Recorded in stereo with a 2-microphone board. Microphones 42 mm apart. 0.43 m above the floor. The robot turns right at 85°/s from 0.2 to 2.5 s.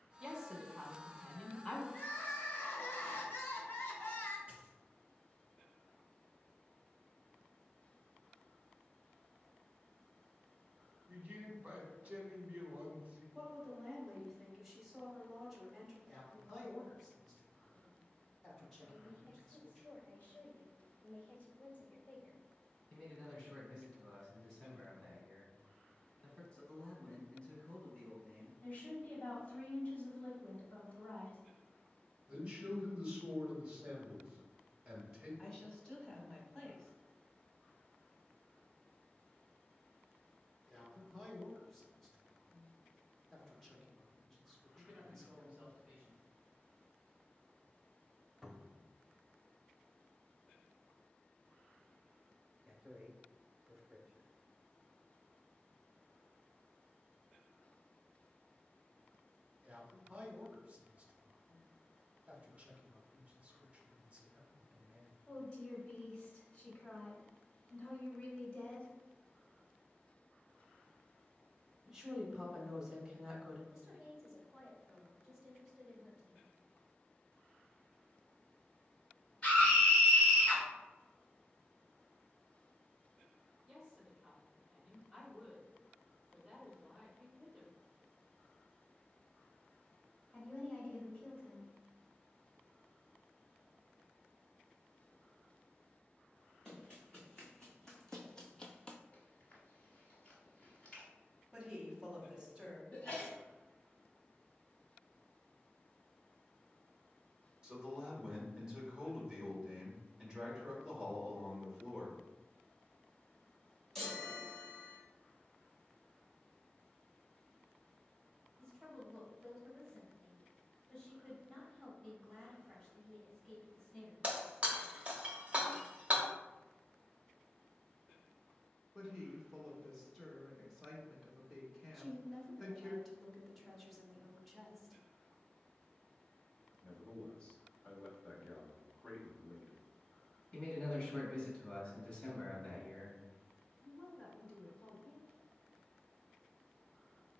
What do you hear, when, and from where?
0.2 s a woman speaking: 15° right (ahead or behind), 0.8 m; by 1.8 s 25° left (ahead or behind), 0.8 m
1.9 s crying: 50° left, 0.7 m; by 4.4 s 95° left, 0.7 m
4.5 s a dropped coin: 35° right (ahead or behind), 1.6 m
11.1 s a man speaking: 40° right (ahead or behind), 1.0 m
13.3 s a woman speaking: 5° right (ahead or behind), 1.2 m
16.1 s a man speaking: centre (ahead or behind), 1.9 m
18.9 s a woman speaking: 35° left (ahead or behind), 1.3 m
22.9 s a man speaking: 15° left (ahead or behind), 1.5 m
26.5 s a man speaking: 20° left (ahead or behind), 1.9 m
28.6 s a woman speaking: 35° left (ahead or behind), 1.5 m
32.3 s a man speaking: 25° right (ahead or behind), 1.1 m
35.4 s a woman speaking: 10° left (ahead or behind), 1.0 m
40.7 s a man speaking: 5° left (ahead or behind), 0.9 m
44.8 s a man speaking: 25° right (ahead or behind), 1.3 m
48.4 s a cupboard door: 5° right (ahead or behind), 0.6 m
52.6 s a man speaking: 5° right (ahead or behind), 0.8 m
59.6 s a man speaking: 35° right (ahead or behind), 0.8 m
65.3 s a woman speaking: 25° left (ahead or behind), 0.9 m
71.8 s a woman speaking: 10° right (ahead or behind), 1.2 m
73.7 s a woman speaking: 10° right (ahead or behind), 1.8 m
79.4 s a scream: 20° left (ahead or behind), 1.6 m
83.7 s a woman speaking: 5° left (ahead or behind), 1.8 m
90.3 s a woman speaking: 25° left (ahead or behind), 1.4 m
96.7 s running footsteps: 5° left (ahead or behind), 1.8 m; by 99.0 s 30° left (ahead or behind), 0.5 m
99.1 s chewing: 30° left (ahead or behind), 1.3 m
101.5 s a woman speaking: 25° right (ahead or behind), 1.3 m
102.9 s a sneeze: 20° left (ahead or behind), 1.3 m
107.6 s a man speaking: 20° right (ahead or behind), 1.2 m
114.0 s a chime: 5° left (ahead or behind), 0.9 m
118.6 s a woman speaking: 10° left (ahead or behind), 1.9 m
124.2 s breaking glass: 35° right (ahead or behind), 0.7 m
128.9 s a woman speaking: centre (ahead or behind), 1.1 m
131.9 s a woman speaking: centre (ahead or behind), 0.9 m
136.8 s a man speaking: 20° left (ahead or behind), 1.0 m
140.5 s a man speaking: 20° left (ahead or behind), 1.9 m
143.8 s a woman speaking: 25° left (ahead or behind), 0.8 m